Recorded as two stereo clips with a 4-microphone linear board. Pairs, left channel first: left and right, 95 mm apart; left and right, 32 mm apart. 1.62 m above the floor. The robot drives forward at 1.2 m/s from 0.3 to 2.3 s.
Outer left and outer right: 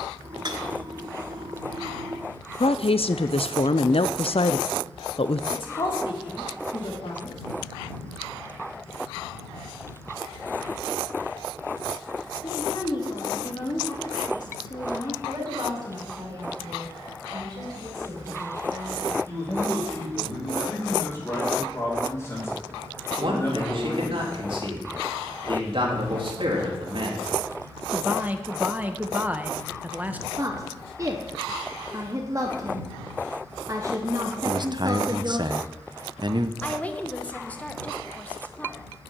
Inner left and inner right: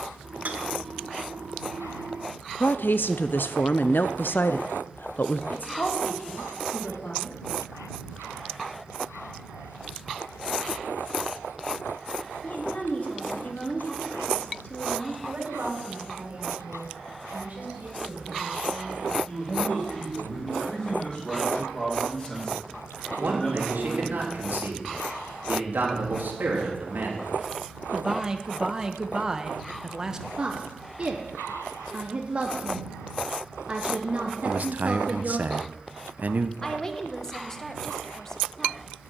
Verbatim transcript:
Clark hastened to this form and knelt beside it, but with one thing she did not conceive, the indomitable spirit of the man. Goodbye, goodbye, goodbye. At last. But if I had loved him, I should not have consulted your... I was tired and sad. I knew... I awakened with a sudden start just before six o'clock.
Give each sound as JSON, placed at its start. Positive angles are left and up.
{"t": 0.5, "sound": "a rattle", "side_deg": -45, "distance_m": 1.5}
{"t": 2.6, "sound": "a woman speaking", "side_deg": 85, "distance_m": 0.7}
{"t": 5.5, "sound": "a woman speaking", "side_deg": 70, "distance_m": 3.5}
{"t": 12.4, "sound": "a woman speaking", "side_deg": 50, "distance_m": 3.0}
{"t": 15.2, "sound": "a woman speaking", "side_deg": -45, "distance_m": 5.0}
{"t": 19.3, "sound": "a man speaking", "side_deg": 25, "distance_m": 3.5}
{"t": 23.2, "sound": "a man speaking", "side_deg": -65, "distance_m": 3.5}
{"t": 27.9, "sound": "a man speaking", "side_deg": -20, "distance_m": 1.2}
{"t": 30.4, "sound": "a woman speaking", "side_deg": -35, "distance_m": 1.2}
{"t": 34.5, "sound": "a man speaking", "side_deg": -50, "distance_m": 0.7}
{"t": 36.6, "sound": "a woman speaking", "side_deg": 15, "distance_m": 1.3}